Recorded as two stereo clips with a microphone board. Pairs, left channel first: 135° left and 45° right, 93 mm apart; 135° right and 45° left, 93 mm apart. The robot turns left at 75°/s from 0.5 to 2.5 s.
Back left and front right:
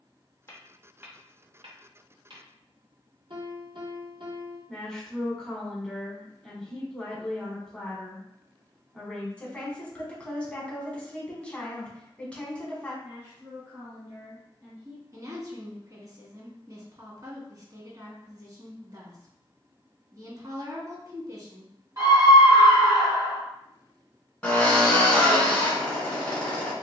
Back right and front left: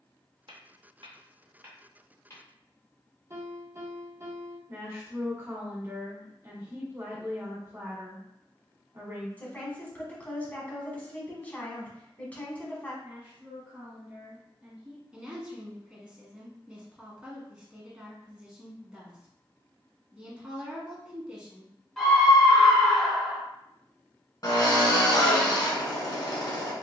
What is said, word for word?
Mash through a colander and heap lightly on a platter. Arrange. Sir Francis put the clothes back over the sleeping child, returned to the fire. Mash through a colander and heap. In answering the criticism, Miss Paul publicly stated our position thus: the intolerable condition.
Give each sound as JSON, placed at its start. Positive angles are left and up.
{"t": 0.5, "sound": "footsteps", "azimuth_deg": 75, "distance_m": 0.5}
{"t": 3.3, "sound": "a piano", "azimuth_deg": -15, "distance_m": 1.0}
{"t": 4.7, "sound": "a woman speaking", "azimuth_deg": 60, "distance_m": 1.2}
{"t": 9.4, "sound": "a woman speaking", "azimuth_deg": -170, "distance_m": 1.1}
{"t": 13.0, "sound": "a woman speaking", "azimuth_deg": -10, "distance_m": 1.1}
{"t": 15.1, "sound": "a woman speaking", "azimuth_deg": -30, "distance_m": 1.2}
{"t": 22.0, "sound": "a scream", "azimuth_deg": -55, "distance_m": 1.7}
{"t": 24.4, "sound": "a drill", "azimuth_deg": -150, "distance_m": 1.3}